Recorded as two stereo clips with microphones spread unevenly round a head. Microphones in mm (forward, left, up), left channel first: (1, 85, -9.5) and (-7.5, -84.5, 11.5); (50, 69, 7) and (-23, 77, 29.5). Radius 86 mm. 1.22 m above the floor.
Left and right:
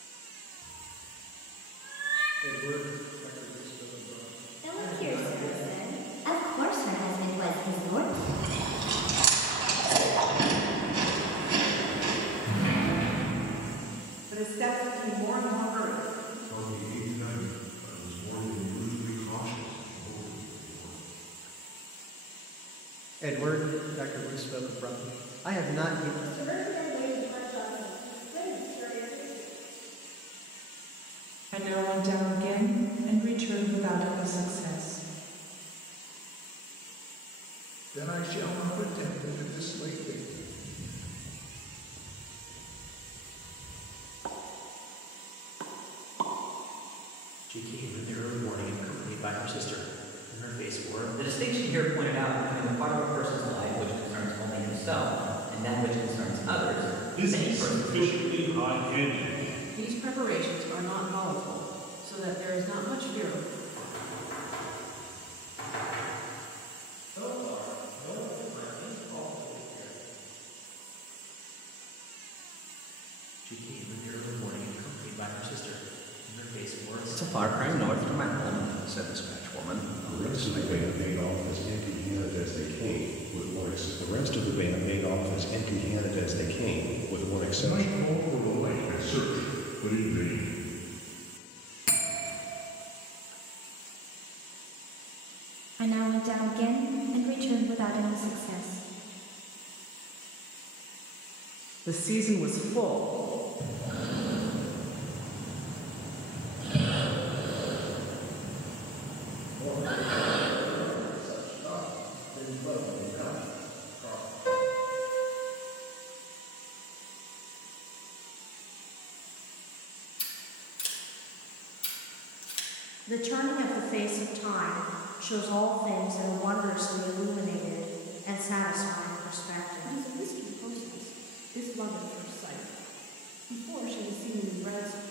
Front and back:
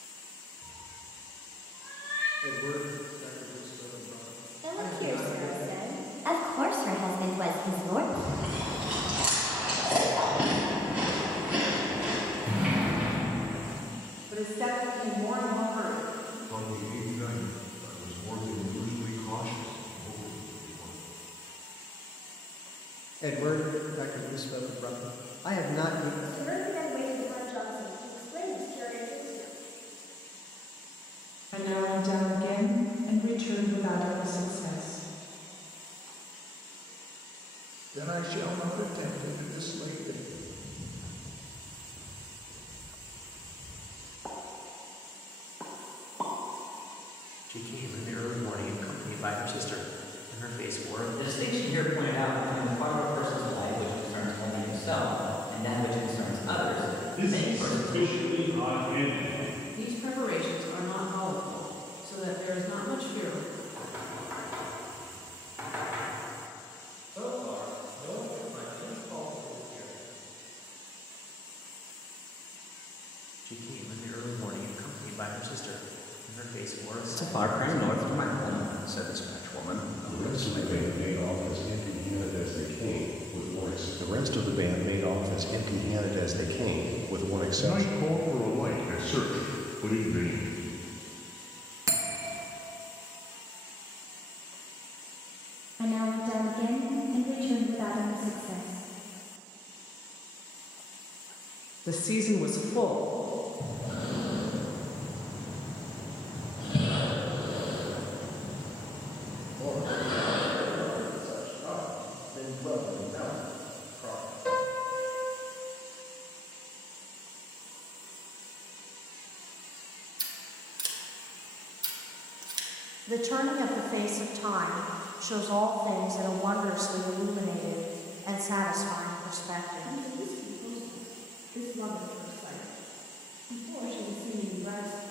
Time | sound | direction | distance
0.6 | a cat meowing | 135° left | 1.2 m
2.4 | a man speaking | 35° left | 1.1 m
4.6 | a woman speaking | 135° left | 1.1 m
6.2 | a woman speaking | 110° left | 1.4 m
8.1 | chewing | 130° right | 1.4 m
12.5 | a sliding door | 95° left | 2 m
14.3 | a woman speaking | 125° right | 1.1 m
16.5 | a man speaking | 55° left | 2.5 m
23.2 | a man speaking | straight ahead | 0.8 m
26.2 | a woman speaking | 80° left | 2.5 m
31.5 | a woman speaking | 35° right | 1.4 m
37.9 | a man speaking | 150° left | 1.0 m
40.3 | footsteps | 100° right | 1.2 m
44.2 | a pop | 95° right | 0.7 m
47.5 | a man speaking | 35° left | 1.3 m
51.2 | a man speaking | 10° right | 1.9 m
57.2 | a man speaking | 150° right | 1.2 m
59.8 | a woman speaking | 25° right | 1.2 m
63.6 | knocking | 115° left | 2.5 m
67.1 | a man speaking | 80° left | 2.5 m
73.5 | a man speaking | 40° left | 0.8 m
77.1 | a man speaking | 5° left | 0.9 m
80.1 | a man speaking | 40° right | 1.6 m
84.0 | a man speaking | 135° left | 0.8 m
87.6 | a man speaking | 70° left | 0.8 m
91.9 | a bell | 135° left | 1.2 m
95.8 | a woman speaking | 95° right | 0.5 m
101.9 | a woman speaking | 10° left | 0.5 m
103.6 | breathing | 15° right | 1.3 m
109.6 | a man speaking | 50° left | 1.2 m
114.5 | a piano | 75° left | 1.7 m
120.2 | scissors | 145° left | 0.9 m
123.1 | a woman speaking | 130° left | 0.9 m
129.8 | a woman speaking | 150° right | 1.0 m